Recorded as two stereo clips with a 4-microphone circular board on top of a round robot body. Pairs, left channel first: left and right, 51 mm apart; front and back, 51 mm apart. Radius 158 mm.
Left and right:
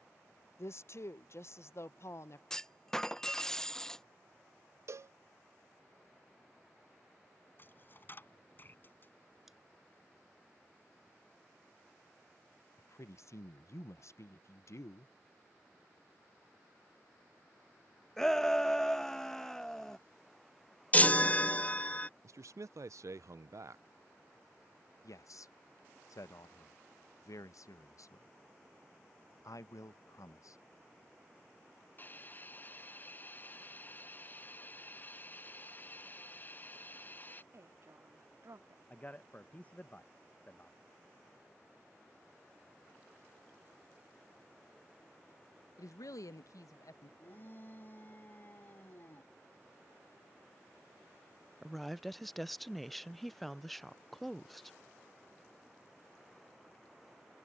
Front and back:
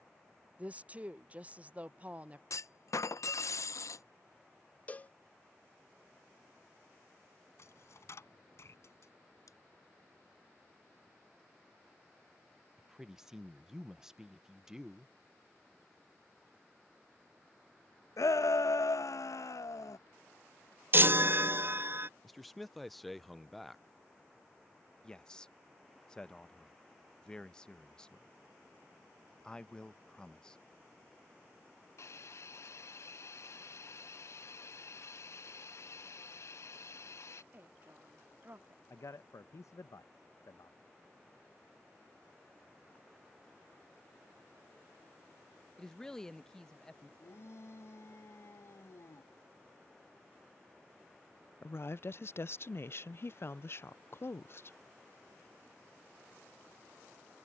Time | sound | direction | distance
0.6 | a woman speaking | 120° left | ?
2.5 | a clunk | 10° left | ?
4.9 | a cowbell | 60° right | ?
7.6 | a dropped coin | 35° left | ?
9.5 | scissors | 5° right | ?
12.8 | a woman speaking | 105° left | ?
18.2 | a shout | 5° left | ?
20.9 | a chime | 145° left | ?
22.2 | a man speaking | 85° right | ?
25.0 | a man speaking | 75° left | ?
32.0 | a hiss | 35° left | ?
37.5 | a woman speaking | 130° right | ?
38.9 | a man speaking | 25° left | ?
45.8 | a woman speaking | 80° left | ?
47.2 | a shout | 35° left | ?
51.6 | a woman speaking | straight ahead | ?